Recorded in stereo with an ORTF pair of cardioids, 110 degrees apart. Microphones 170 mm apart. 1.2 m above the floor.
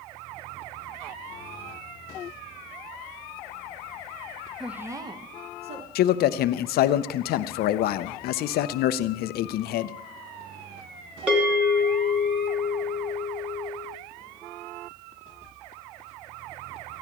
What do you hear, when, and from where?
4.6 s a woman speaking: straight ahead, 0.9 m; by 5.8 s 40° right, 1.8 m
6.0 s a man speaking: 70° left, 0.5 m
11.3 s a bell: 5° right, 3.5 m